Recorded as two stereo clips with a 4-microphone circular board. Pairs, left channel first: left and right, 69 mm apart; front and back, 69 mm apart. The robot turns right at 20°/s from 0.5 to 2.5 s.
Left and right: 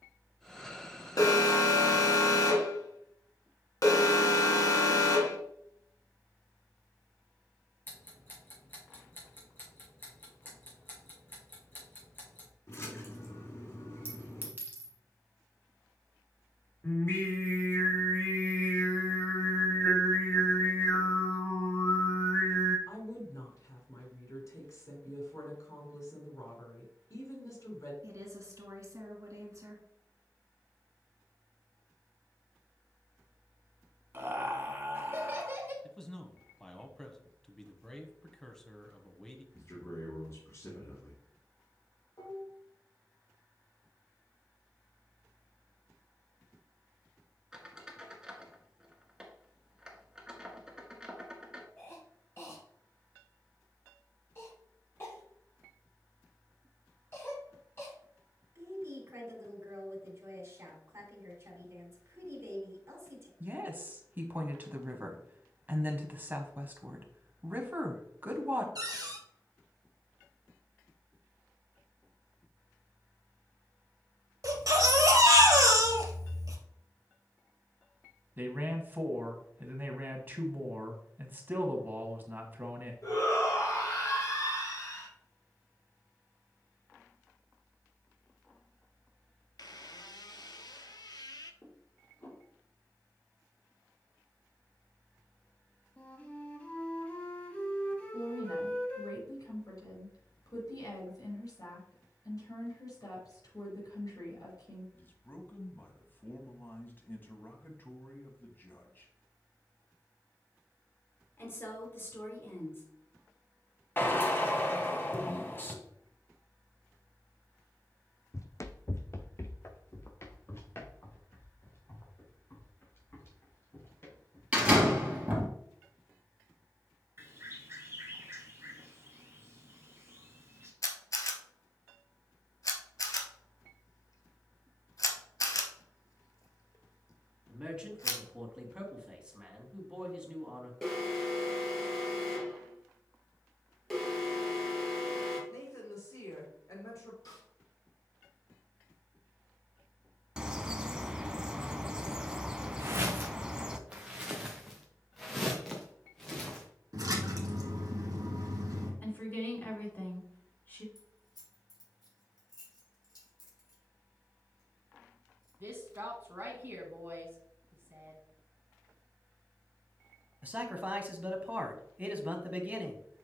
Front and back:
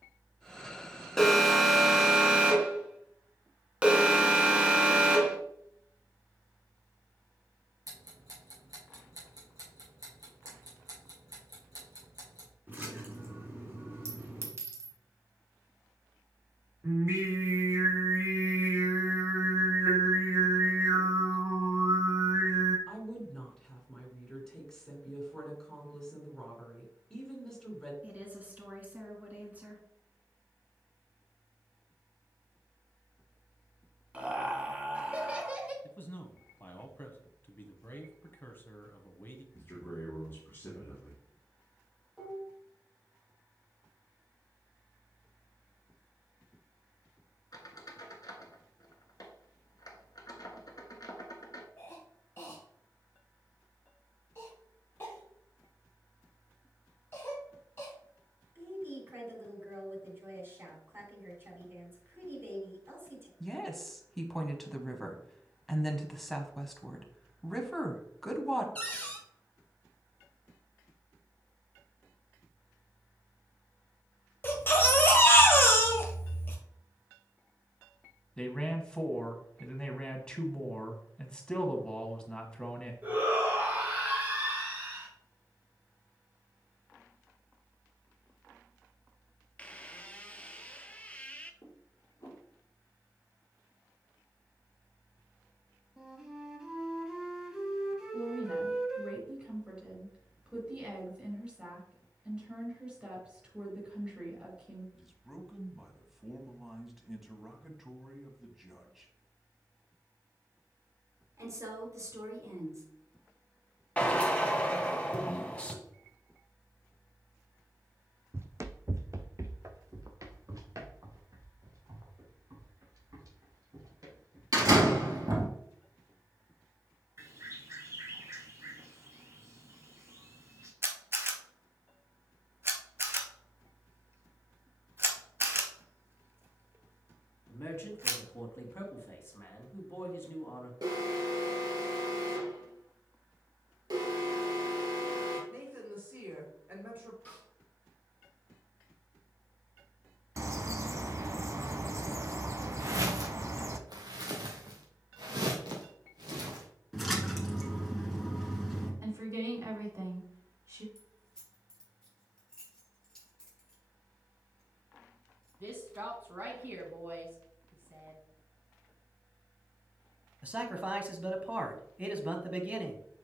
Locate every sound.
1.2 s an alarm: 80° left, 1.5 m; by 5.4 s 110° left, 1.5 m
7.9 s ticking: 150° left, 3 m
12.7 s a splash: 125° left, 2.5 m
14.1 s a clink: 145° right, 1.7 m
16.8 s singing: 135° left, 3 m
22.9 s a woman speaking: 80° left, 3 m
28.0 s a woman speaking: 120° right, 2.5 m
34.1 s laughter: 120° right, 1.8 m
35.8 s a man speaking: 15° left, 1.1 m
39.5 s a man speaking: 50° left, 2.5 m
42.2 s dishes clattering: 90° left, 3.5 m
47.5 s a squeak: 10° right, 1.3 m
51.8 s a cough: 45° left, 1.9 m
58.5 s a woman speaking: 135° right, 3 m
63.4 s a woman speaking: 85° right, 1.1 m
68.8 s a cupboard door: 70° right, 1.7 m
74.4 s a baby crying: 60° right, 1.7 m
78.4 s a man speaking: 65° right, 1.4 m
83.0 s a shout: 115° left, 3.5 m
89.6 s a squeak: 70° left, 0.6 m
91.6 s dishes clattering: 40° left, 4 m
96.0 s a flute: 110° left, 1.5 m
98.1 s a woman speaking: 105° left, 4.5 m
104.9 s a man speaking: 95° left, 1.5 m
111.4 s a woman speaking: 140° left, 3.5 m
114.0 s a drill: 55° left, 1.3 m
118.3 s running footsteps: 125° left, 0.5 m; by 124.4 s 145° left, 3.5 m
124.5 s a door slam: 160° right, 2.5 m
127.2 s a bird: 140° right, 1.3 m
130.8 s a camera shutter: 125° left, 1.2 m
137.5 s a man speaking: 20° right, 1.7 m
140.8 s an alarm: 175° left, 2.5 m
145.5 s a woman speaking: 120° left, 3.5 m
147.2 s a snare drum: 65° left, 4 m
150.4 s a bird: 160° right, 0.7 m
152.8 s footsteps: 140° right, 1.1 m; by 156.7 s 170° left, 2.5 m
156.9 s a splash: 90° right, 1.5 m
159.0 s a woman speaking: 145° left, 2.5 m
160.9 s keys jangling: 80° left, 3.5 m
165.6 s a woman speaking: 135° right, 1.7 m
170.4 s a man speaking: 130° right, 1.1 m